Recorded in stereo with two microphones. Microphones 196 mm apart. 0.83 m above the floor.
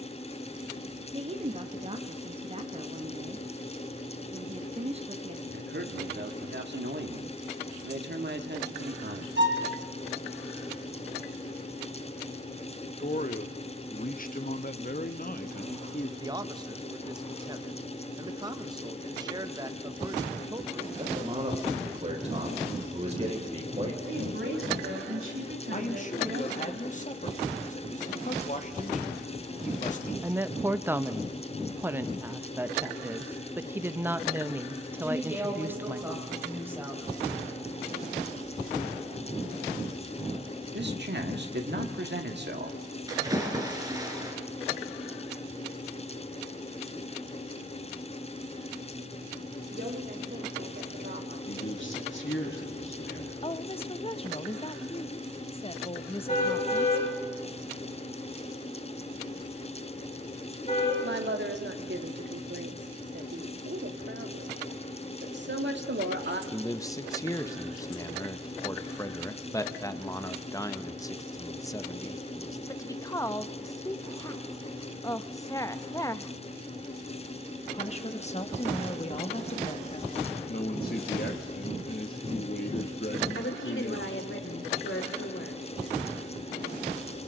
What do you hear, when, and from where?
1.1 s a woman speaking: 30° right (ahead or behind), 0.9 m
5.5 s a man speaking: 60° right (ahead or behind), 1.4 m
9.4 s a violin: 70° right (ahead or behind), 3 m
13.0 s a man speaking: 45° left (ahead or behind), 0.8 m
16.2 s a man speaking: 20° right (ahead or behind), 0.7 m
21.0 s a man speaking: 35° right (ahead or behind), 4 m
24.0 s a woman speaking: 85° right, 6.5 m
25.7 s a man speaking: 40° left (ahead or behind), 1.6 m
30.2 s a woman speaking: 10° right (ahead or behind), 0.6 m
35.0 s a woman speaking: 10° right (ahead or behind), 4 m
40.7 s a man speaking: 60° right (ahead or behind), 1.9 m
43.1 s a splash: 20° right (ahead or behind), 3.5 m
49.7 s a woman speaking: 60° right (ahead or behind), 3.5 m
51.5 s a man speaking: 85° left, 5.5 m
53.4 s a woman speaking: 30° left (ahead or behind), 0.6 m
56.3 s a car horn: 35° left (ahead or behind), 7.5 m
61.0 s a woman speaking: 65° right (ahead or behind), 1.7 m
66.5 s a man speaking: 15° left (ahead or behind), 0.7 m
72.7 s a woman speaking: 15° left (ahead or behind), 0.7 m
77.6 s a woman speaking: 35° left (ahead or behind), 1.4 m
80.5 s a man speaking: 55° left (ahead or behind), 1.1 m
83.3 s a woman speaking: 80° left, 2.5 m